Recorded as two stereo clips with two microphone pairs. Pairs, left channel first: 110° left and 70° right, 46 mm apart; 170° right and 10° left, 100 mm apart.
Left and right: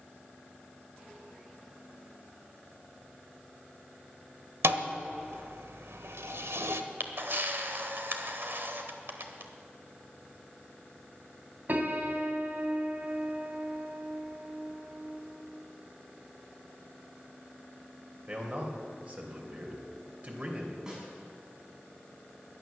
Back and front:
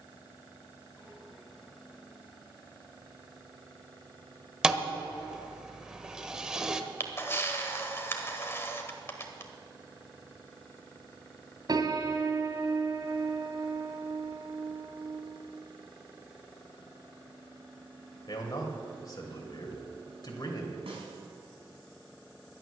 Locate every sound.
4.6 s a thud: 70° right, 1.0 m
7.0 s a camera shutter: 105° right, 1.5 m
11.7 s a piano: 30° right, 1.8 m
18.3 s a man speaking: 125° right, 3 m
20.9 s a snare drum: straight ahead, 4.5 m